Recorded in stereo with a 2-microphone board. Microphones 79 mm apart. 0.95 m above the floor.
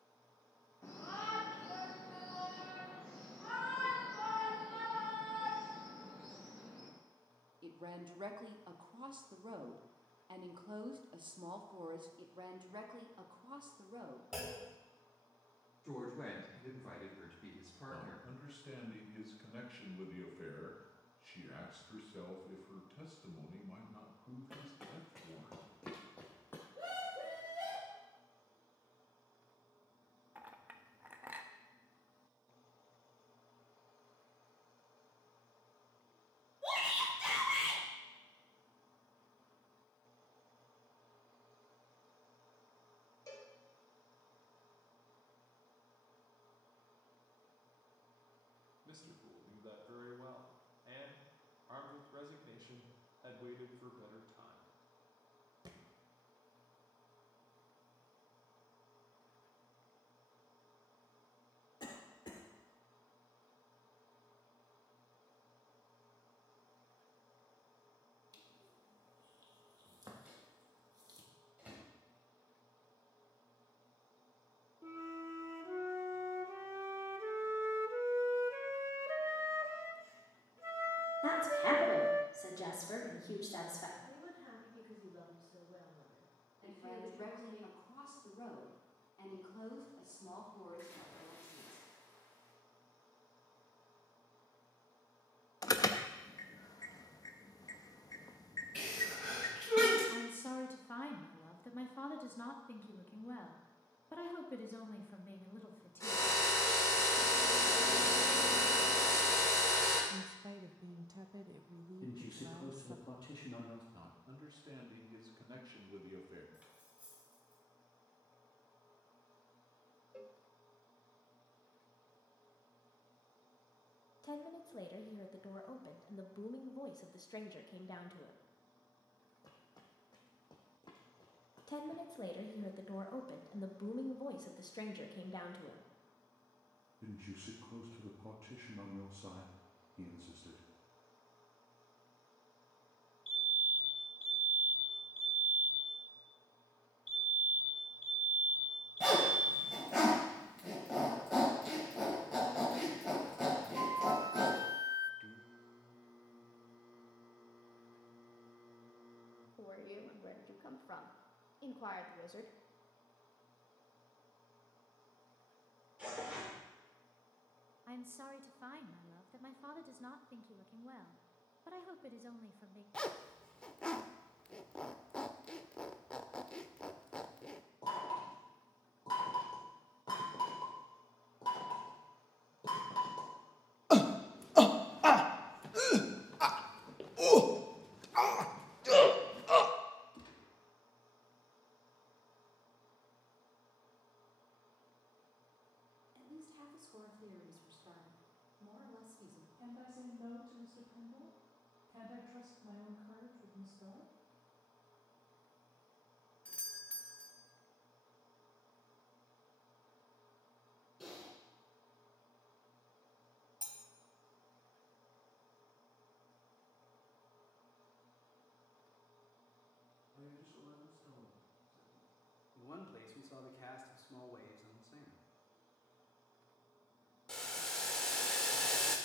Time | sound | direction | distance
0.8 | a shout | 35° left (ahead or behind) | 2 m
7.6 | a woman speaking | 80° right | 1.1 m
12.2 | a woman speaking | 75° right (ahead or behind) | 1.4 m
14.3 | a clunk | 10° right (ahead or behind) | 5 m
15.8 | a woman speaking | 5° left (ahead or behind) | 2.5 m
17.9 | a man speaking | centre (ahead or behind) | 3.5 m
24.5 | footsteps | 5° right (ahead or behind) | 4.5 m
26.8 | a scream | 70° right (ahead or behind) | 4 m
30.4 | a clink | 25° right (ahead or behind) | 0.8 m
36.6 | a shout | 10° right (ahead or behind) | 4 m
43.3 | a cowbell | 50° left (ahead or behind) | 2 m
48.9 | a man speaking | 65° right (ahead or behind) | 2 m
55.6 | a thud | 65° right (ahead or behind) | 1.4 m
61.8 | a cough | 70° left (ahead or behind) | 2.5 m
68.3 | crushing | 55° right (ahead or behind) | 1.7 m
70.2 | a microwave | 20° right (ahead or behind) | 3.5 m
74.8 | a flute | 35° right (ahead or behind) | 1.1 m
81.2 | a woman speaking | 50° left (ahead or behind) | 3 m
84.0 | a woman speaking | 75° right (ahead or behind) | 6.5 m
86.6 | a woman speaking | 65° left (ahead or behind) | 3 m
90.8 | a splash | 30° left (ahead or behind) | 2 m
95.6 | an alarm | 50° left (ahead or behind) | 0.7 m
98.7 | a sneeze | 20° right (ahead or behind) | 5.5 m
100.1 | a woman speaking | 25° left (ahead or behind) | 1.3 m
106.0 | a drill | 45° left (ahead or behind) | 3 m
110.1 | a woman speaking | 55° right (ahead or behind) | 0.6 m
112.0 | a man speaking | 65° left (ahead or behind) | 1.6 m
113.9 | a man speaking | 60° right (ahead or behind) | 1.8 m
116.5 | cutlery clinking | 15° right (ahead or behind) | 2.0 m
120.1 | a cowbell | 15° right (ahead or behind) | 0.8 m
124.2 | a woman speaking | 55° left (ahead or behind) | 1.1 m
129.4 | footsteps | 55° left (ahead or behind) | 2 m
131.7 | a woman speaking | 60° left (ahead or behind) | 1.4 m
137.0 | a man speaking | 40° right (ahead or behind) | 1.6 m
143.3 | a fire alarm | 10° left (ahead or behind) | 3.5 m
149.0 | a zipper | centre (ahead or behind) | 4.5 m
153.8 | a flute | 45° right (ahead or behind) | 0.6 m
155.2 | singing | 10° right (ahead or behind) | 0.8 m
159.6 | a woman speaking | 60° left (ahead or behind) | 1.1 m
166.0 | tearing paper | 15° right (ahead or behind) | 3.5 m
167.9 | a woman speaking | 25° right (ahead or behind) | 0.7 m
172.9 | a zipper | 10° left (ahead or behind) | 0.6 m
177.8 | knocking | 70° left (ahead or behind) | 2.5 m
183.9 | a shout | centre (ahead or behind) | 0.6 m
190.1 | a gunshot | 85° left | 1.3 m
196.2 | a woman speaking | 70° right (ahead or behind) | 2.5 m
199.6 | a woman speaking | 85° right | 2 m
206.4 | a doorbell | 15° left (ahead or behind) | 0.9 m
211.0 | typing on a keyboard | centre (ahead or behind) | 4.5 m
213.6 | cutlery clinking | 60° right (ahead or behind) | 0.8 m
220.1 | a man speaking | 30° right (ahead or behind) | 5.5 m
222.6 | a man speaking | 45° left (ahead or behind) | 1.9 m
227.3 | boiling | 10° left (ahead or behind) | 1.5 m